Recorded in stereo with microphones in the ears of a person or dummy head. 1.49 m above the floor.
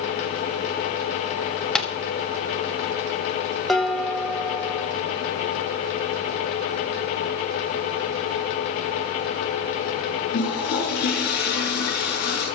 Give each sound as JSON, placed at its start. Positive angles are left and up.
{"t": 1.8, "sound": "tapping", "side_deg": 5, "distance_m": 1.3}
{"t": 3.7, "sound": "dishes clattering", "side_deg": 0, "distance_m": 0.7}
{"t": 10.3, "sound": "a toilet flushing", "side_deg": 55, "distance_m": 7.0}